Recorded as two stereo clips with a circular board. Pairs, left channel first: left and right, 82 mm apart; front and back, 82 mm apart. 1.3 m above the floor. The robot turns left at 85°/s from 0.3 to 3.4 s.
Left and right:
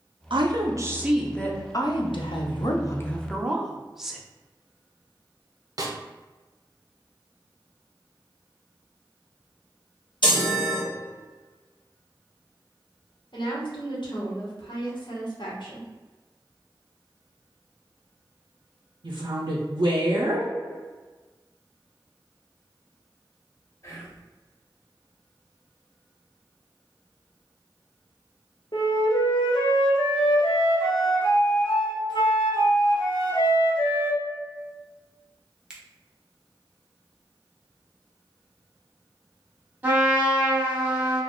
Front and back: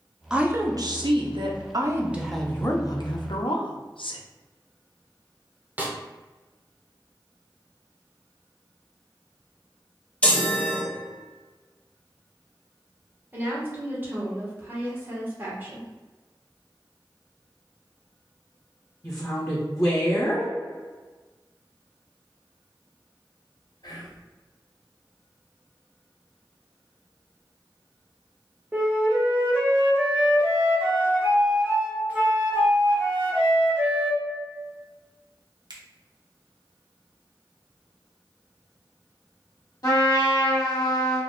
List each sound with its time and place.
0.3 s a woman speaking: 100° right, 0.6 m; by 4.2 s 5° right, 0.6 m
5.8 s a snare drum: 120° right, 0.6 m
10.2 s a chime: 70° left, 1.1 m
13.3 s a woman speaking: 110° left, 1.1 m
19.0 s a woman speaking: 60° right, 0.6 m
23.8 s whispering: 35° left, 1.1 m
28.7 s a flute: 110° left, 0.7 m
35.7 s a finger snap: 170° right, 0.7 m
39.8 s a trumpet: 25° right, 1.1 m